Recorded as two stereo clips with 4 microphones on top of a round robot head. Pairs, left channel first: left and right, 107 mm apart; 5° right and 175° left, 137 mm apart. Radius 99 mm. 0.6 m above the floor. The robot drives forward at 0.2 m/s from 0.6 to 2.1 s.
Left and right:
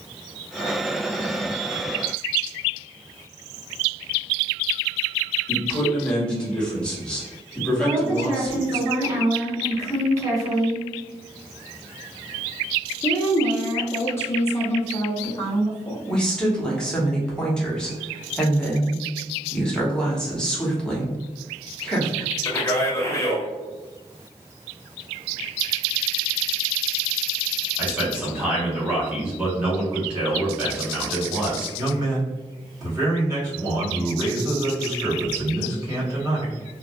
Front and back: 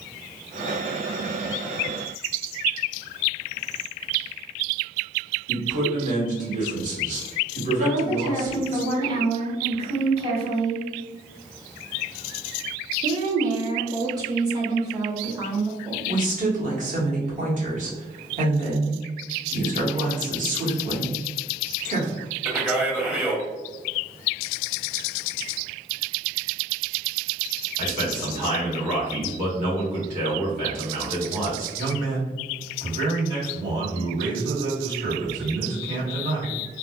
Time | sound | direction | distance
5.5 | a man speaking | 170° left | 1.4 m
7.8 | a woman speaking | 150° right | 1.9 m
13.0 | a woman speaking | 140° left | 0.7 m
16.1 | a woman speaking | 170° left | 1.2 m
22.4 | a man speaking | 100° left | 0.8 m
27.8 | a man speaking | 165° right | 1.7 m
31.8 | a man speaking | 130° right | 1.8 m